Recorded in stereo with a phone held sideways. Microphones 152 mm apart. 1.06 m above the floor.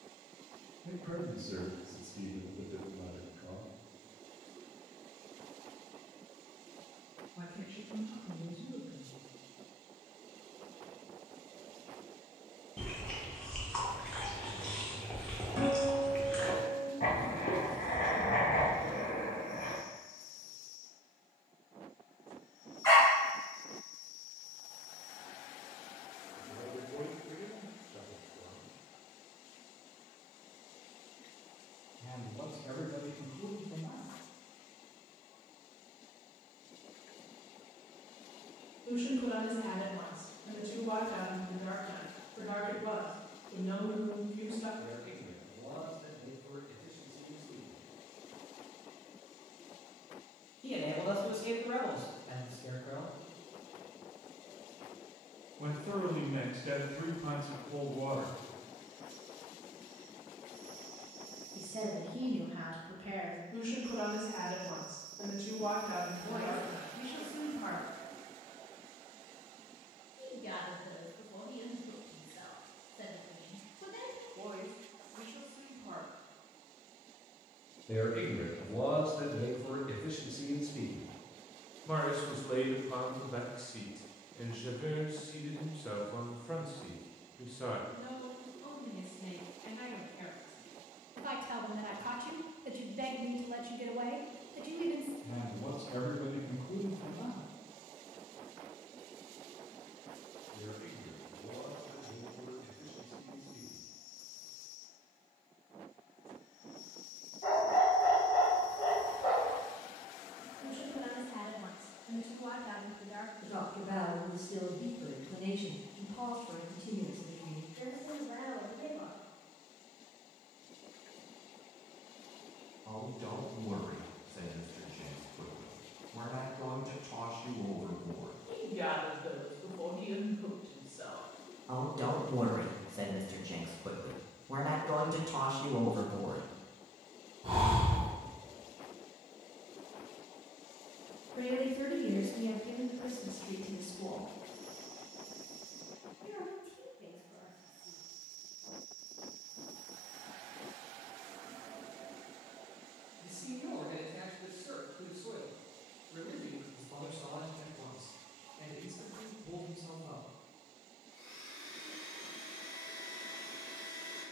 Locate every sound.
0.8 s a man speaking: 60° right (ahead or behind), 0.7 m
7.3 s a woman speaking: 15° left (ahead or behind), 0.7 m
12.8 s chewing: 5° left (ahead or behind), 0.7 m
15.6 s a guitar: 50° right (ahead or behind), 1.1 m
17.0 s writing: 65° left (ahead or behind), 0.5 m
22.8 s a dog barking: 20° left (ahead or behind), 1.2 m
26.4 s a man speaking: 65° left (ahead or behind), 0.8 m
32.0 s a man speaking: 20° left (ahead or behind), 0.6 m
38.9 s a woman speaking: 40° left (ahead or behind), 1.0 m
44.8 s a man speaking: 70° right (ahead or behind), 0.6 m
50.6 s a man speaking: 40° left (ahead or behind), 0.9 m
55.6 s a man speaking: 60° right (ahead or behind), 0.8 m
61.5 s a woman speaking: 45° right (ahead or behind), 0.7 m
63.5 s a woman speaking: 35° left (ahead or behind), 1.2 m
66.2 s a woman speaking: 55° left (ahead or behind), 1.1 m
70.2 s a woman speaking: 70° left (ahead or behind), 0.5 m
74.3 s a woman speaking: 55° right (ahead or behind), 0.6 m
77.9 s a man speaking: 5° left (ahead or behind), 0.6 m
81.9 s a man speaking: 5° left (ahead or behind), 0.6 m
87.9 s a woman speaking: 50° left (ahead or behind), 1.0 m
91.2 s a woman speaking: 70° right (ahead or behind), 0.5 m
95.2 s a man speaking: 45° left (ahead or behind), 0.7 m
100.5 s a man speaking: 65° left (ahead or behind), 0.8 m
107.4 s a dog barking: 55° left (ahead or behind), 0.8 m
110.6 s a woman speaking: 35° left (ahead or behind), 1.0 m
113.4 s a woman speaking: 55° left (ahead or behind), 1.2 m
117.8 s a woman speaking: 45° right (ahead or behind), 1.1 m
122.8 s a man speaking: 20° right (ahead or behind), 0.8 m
128.4 s a woman speaking: 30° left (ahead or behind), 1.0 m
131.7 s a man speaking: 25° right (ahead or behind), 0.6 m
137.4 s breathing: 40° right (ahead or behind), 0.6 m
141.4 s a woman speaking: 35° left (ahead or behind), 0.6 m
146.2 s a woman speaking: 65° left (ahead or behind), 1.6 m
153.2 s a man speaking: 20° right (ahead or behind), 1.4 m
156.7 s a man speaking: 25° right (ahead or behind), 1.2 m
161.1 s a blender: 20° left (ahead or behind), 1.1 m